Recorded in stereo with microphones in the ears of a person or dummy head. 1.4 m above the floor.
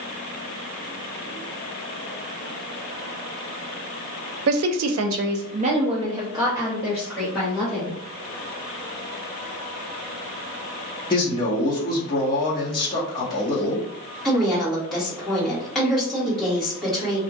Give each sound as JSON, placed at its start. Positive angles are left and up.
{"t": 4.5, "sound": "a woman speaking", "side_deg": -75, "distance_m": 0.6}
{"t": 11.1, "sound": "a man speaking", "side_deg": 25, "distance_m": 0.9}
{"t": 14.2, "sound": "a woman speaking", "side_deg": 5, "distance_m": 1.6}